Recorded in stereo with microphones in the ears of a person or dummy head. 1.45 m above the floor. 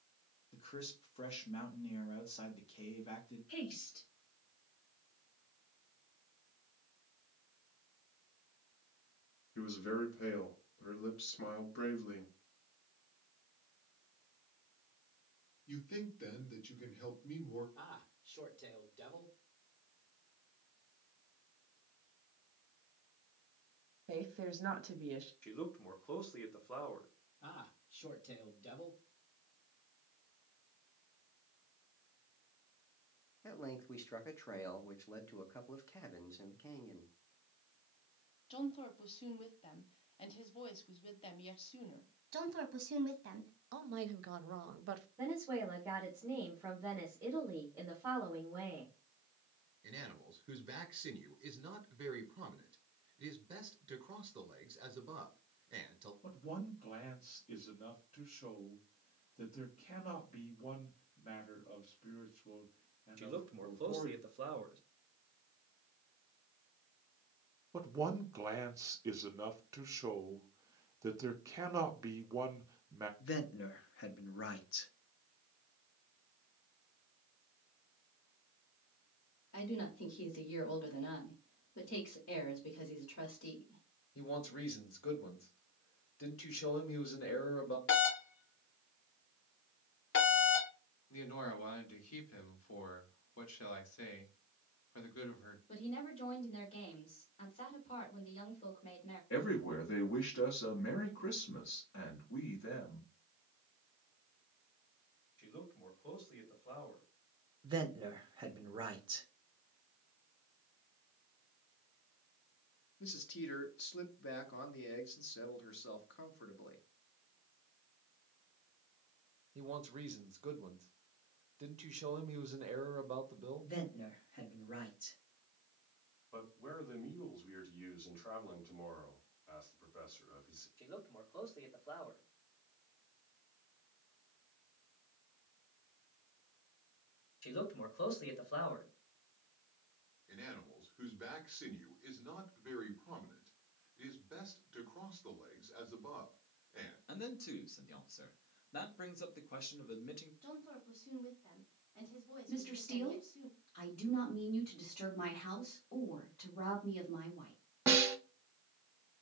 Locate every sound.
0.5 s a man speaking: 35° left (ahead or behind), 0.7 m
3.5 s a woman speaking: 75° left (ahead or behind), 0.9 m
9.6 s a man speaking: 60° left (ahead or behind), 0.9 m
15.7 s a man speaking: 50° left (ahead or behind), 1.2 m
17.8 s a man speaking: 15° left (ahead or behind), 1.5 m
24.1 s a woman speaking: 65° right (ahead or behind), 0.6 m
25.4 s a man speaking: 10° left (ahead or behind), 0.8 m
27.4 s a man speaking: 45° left (ahead or behind), 1.5 m
33.4 s a man speaking: 20° left (ahead or behind), 0.6 m
38.5 s a woman speaking: 25° left (ahead or behind), 0.7 m
42.3 s a woman speaking: 60° right (ahead or behind), 0.7 m
43.7 s a woman speaking: 70° right (ahead or behind), 0.5 m
45.2 s a woman speaking: 10° right (ahead or behind), 0.9 m
49.8 s a man speaking: 35° right (ahead or behind), 0.7 m
56.2 s a man speaking: 40° left (ahead or behind), 1.1 m
63.2 s a man speaking: 40° right (ahead or behind), 0.5 m
67.7 s a man speaking: 15° right (ahead or behind), 0.5 m
73.2 s a man speaking: 65° left (ahead or behind), 0.6 m
79.5 s a woman speaking: 80° left, 1.0 m
84.2 s a man speaking: 75° left (ahead or behind), 1.2 m
87.9 s a doorbell: 60° left (ahead or behind), 0.6 m
91.1 s a man speaking: 85° left, 1.0 m
95.7 s a woman speaking: 40° left (ahead or behind), 1.4 m
99.3 s a man speaking: 75° left (ahead or behind), 0.9 m
105.4 s a man speaking: 25° left (ahead or behind), 1.8 m
107.6 s a man speaking: 20° right (ahead or behind), 0.7 m
113.0 s a man speaking: 60° left (ahead or behind), 0.7 m
119.5 s a man speaking: 35° right (ahead or behind), 0.6 m
123.6 s a man speaking: 45° left (ahead or behind), 1.2 m
126.3 s a man speaking: 15° left (ahead or behind), 1.6 m
130.8 s a man speaking: 20° left (ahead or behind), 1.5 m
137.4 s a man speaking: 80° left, 1.3 m
140.3 s a man speaking: centre (ahead or behind), 1.4 m
147.1 s a man speaking: 55° left (ahead or behind), 0.6 m
150.4 s a woman speaking: 15° left (ahead or behind), 1.3 m
152.5 s a woman speaking: 40° left (ahead or behind), 1.2 m
157.9 s a snare drum: 20° right (ahead or behind), 0.5 m